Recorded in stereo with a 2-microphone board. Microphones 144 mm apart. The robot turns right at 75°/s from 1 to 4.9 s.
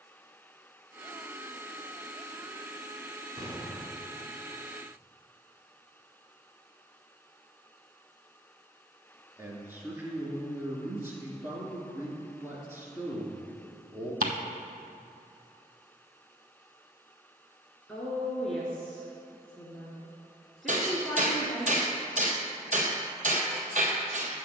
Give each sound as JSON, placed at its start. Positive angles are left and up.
{"t": 3.4, "sound": "an explosion", "azimuth_deg": -105, "distance_m": 1.5}
{"t": 9.4, "sound": "a man speaking", "side_deg": -15, "distance_m": 2.0}
{"t": 14.2, "sound": "ticking", "side_deg": -80, "distance_m": 0.9}
{"t": 17.9, "sound": "a woman speaking", "side_deg": 5, "distance_m": 1.7}
{"t": 20.7, "sound": "hammering", "side_deg": -60, "distance_m": 1.6}